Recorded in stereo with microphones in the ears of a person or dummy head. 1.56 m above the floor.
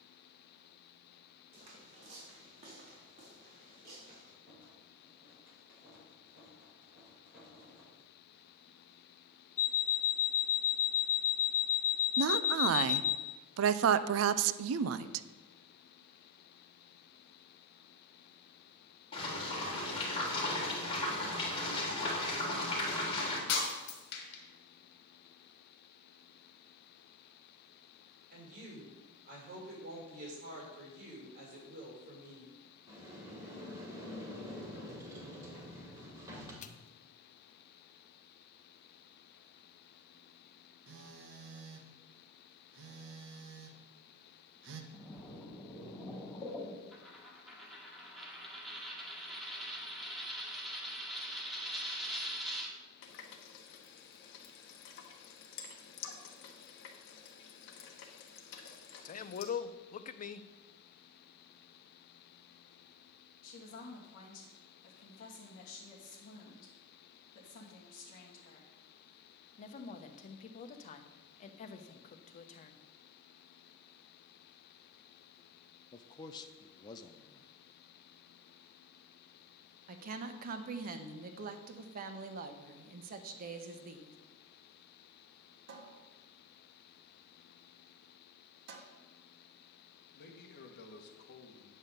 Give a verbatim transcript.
Not I, but I thought perhaps you might. And you, I hope it won't be as hard for you as it will for me. Sam Woodall, look at me. She was on the point of confessing that she had swooned, but something restrained her. Never more than ten people at a time, and everything cooked to a turn. Of course it wasn't. I cannot comprehend the neglect of a family library in such days as these.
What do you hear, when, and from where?
1.5 s footsteps: 35° right (ahead or behind), 3.5 m; by 4.3 s 45° right (ahead or behind), 6 m
4.5 s a rattle: 5° right (ahead or behind), 5 m
9.6 s an alarm clock: 45° left (ahead or behind), 1.2 m
12.2 s a woman speaking: 80° right, 0.6 m
19.1 s boiling: 30° left (ahead or behind), 3.5 m
23.5 s breaking glass: 60° left (ahead or behind), 3 m
28.3 s a woman speaking: 45° right (ahead or behind), 5.5 m
32.9 s a sliding door: 20° right (ahead or behind), 2.5 m
36.6 s a pop: 40° left (ahead or behind), 0.7 m
40.9 s a phone buzzing: 65° right (ahead or behind), 1.2 m
44.9 s a splash: 10° left (ahead or behind), 1.7 m
46.9 s a dropped coin: centre (ahead or behind), 1.9 m
53.0 s a running tap: 60° left (ahead or behind), 1.1 m
59.0 s a man speaking: 40° left (ahead or behind), 0.5 m
63.4 s a woman speaking: 50° left (ahead or behind), 2.5 m
69.6 s a woman speaking: 35° left (ahead or behind), 0.9 m
75.9 s a man speaking: 25° left (ahead or behind), 0.7 m
79.9 s a woman speaking: 50° right (ahead or behind), 1.0 m
85.7 s a cupboard door: 65° right (ahead or behind), 1.7 m
90.1 s a man speaking: 55° left (ahead or behind), 1.5 m